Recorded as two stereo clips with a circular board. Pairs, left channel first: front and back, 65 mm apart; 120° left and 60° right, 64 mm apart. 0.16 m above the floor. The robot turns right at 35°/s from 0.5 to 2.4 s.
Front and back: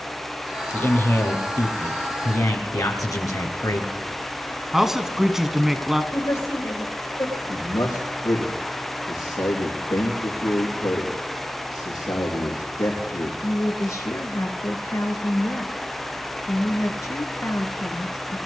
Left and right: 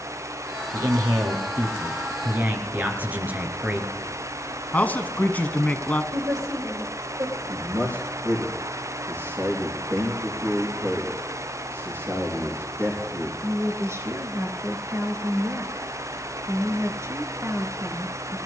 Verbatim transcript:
Inhale deeply. Yank the oxygen tank free. How such creatures to make love? You must quit it. The sight of painful fury total. Society is deathly. You will be sure about four thousand yet. And you have two thousand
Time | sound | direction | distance
0.7 | a man speaking | 60° right | 2.5 m
4.7 | a man speaking | 105° left | 1.2 m
6.1 | a woman speaking | 35° right | 8.5 m
7.5 | a man speaking | 10° right | 6 m
13.4 | a woman speaking | 25° right | 1.9 m